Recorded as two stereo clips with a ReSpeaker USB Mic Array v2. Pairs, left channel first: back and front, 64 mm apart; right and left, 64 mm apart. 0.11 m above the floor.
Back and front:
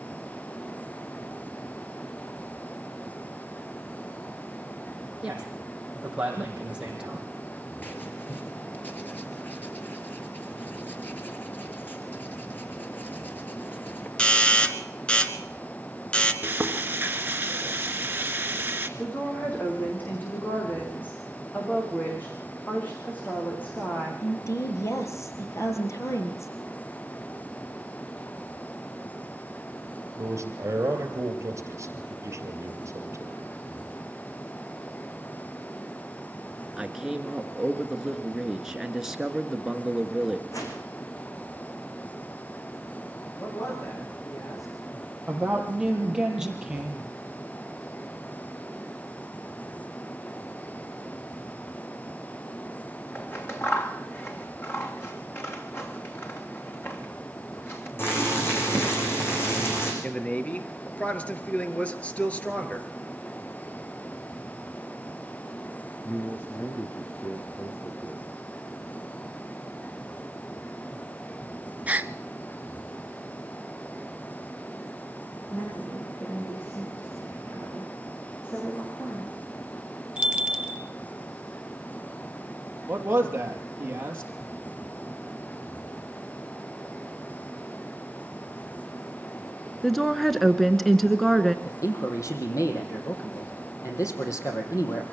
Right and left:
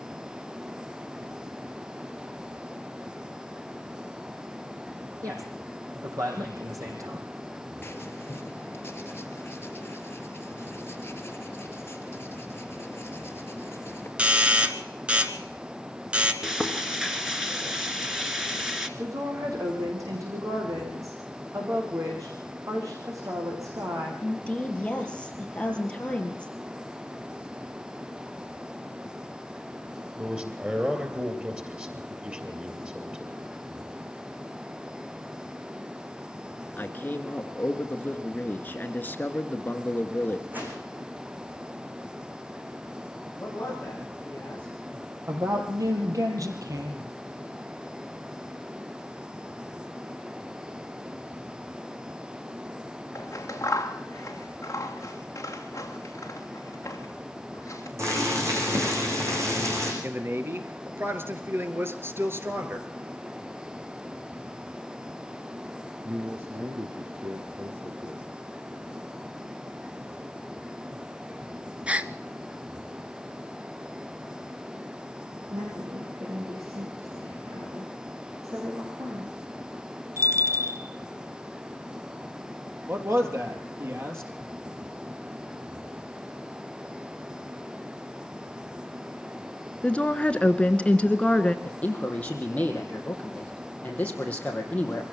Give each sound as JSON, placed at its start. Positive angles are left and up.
{"t": 5.2, "sound": "a woman speaking", "azimuth_deg": 70, "distance_m": 5.0}
{"t": 7.8, "sound": "writing", "azimuth_deg": -130, "distance_m": 2.5}
{"t": 14.2, "sound": "a doorbell", "azimuth_deg": 135, "distance_m": 1.5}
{"t": 16.4, "sound": "frying", "azimuth_deg": 20, "distance_m": 1.6}
{"t": 19.0, "sound": "a woman speaking", "azimuth_deg": 120, "distance_m": 7.5}
{"t": 24.2, "sound": "a woman speaking", "azimuth_deg": -155, "distance_m": 3.0}
{"t": 30.2, "sound": "a man speaking", "azimuth_deg": 25, "distance_m": 3.0}
{"t": 36.8, "sound": "a man speaking", "azimuth_deg": -75, "distance_m": 1.4}
{"t": 40.5, "sound": "a whoosh", "azimuth_deg": 155, "distance_m": 5.0}
{"t": 43.4, "sound": "a man speaking", "azimuth_deg": -155, "distance_m": 7.5}
{"t": 45.3, "sound": "a woman speaking", "azimuth_deg": 75, "distance_m": 4.0}
{"t": 53.1, "sound": "scissors", "azimuth_deg": -130, "distance_m": 3.0}
{"t": 58.0, "sound": "boiling", "azimuth_deg": 130, "distance_m": 7.5}
{"t": 60.0, "sound": "a man speaking", "azimuth_deg": 120, "distance_m": 2.0}
{"t": 66.0, "sound": "a man speaking", "azimuth_deg": 130, "distance_m": 2.5}
{"t": 71.9, "sound": "a gasp", "azimuth_deg": 40, "distance_m": 0.8}
{"t": 75.5, "sound": "a woman speaking", "azimuth_deg": 125, "distance_m": 6.5}
{"t": 80.2, "sound": "a bell", "azimuth_deg": 75, "distance_m": 1.0}
{"t": 82.9, "sound": "a man speaking", "azimuth_deg": 50, "distance_m": 3.0}
{"t": 89.8, "sound": "a woman speaking", "azimuth_deg": -100, "distance_m": 1.2}
{"t": 91.7, "sound": "a man speaking", "azimuth_deg": -155, "distance_m": 3.5}